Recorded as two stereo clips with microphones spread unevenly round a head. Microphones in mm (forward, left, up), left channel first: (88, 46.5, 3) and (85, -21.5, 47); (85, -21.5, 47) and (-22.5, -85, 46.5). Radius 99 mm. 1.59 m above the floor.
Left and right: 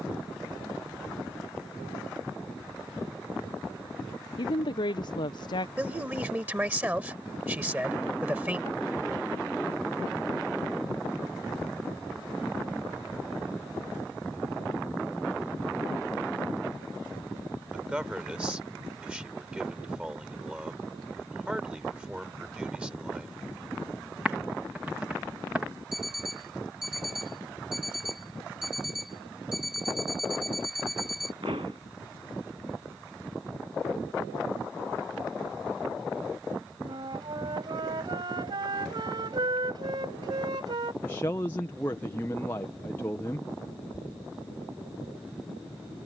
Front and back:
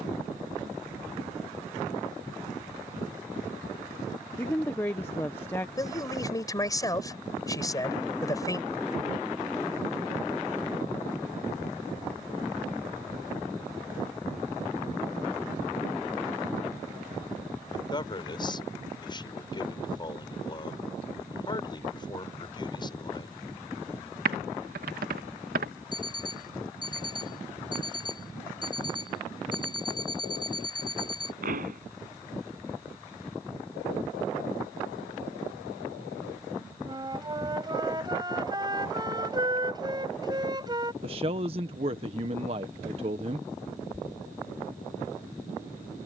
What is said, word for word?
Even the greatest love stack. Will you leave me to myself? She said, with a faint... A governess, if she were given to falling in love, hardly performed her duties in life. A shell isn't worth a human life, I told him.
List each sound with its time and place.
4.4 s a woman speaking: 105° left
5.8 s a man speaking: 30° right
17.7 s a man speaking: 25° right
24.2 s typing on a keyboard: 170° right
25.9 s an alarm clock: 20° right
31.4 s a pop: 145° right
36.8 s a flute: 95° right
41.0 s a man speaking: 155° left
43.9 s a thud: 170° right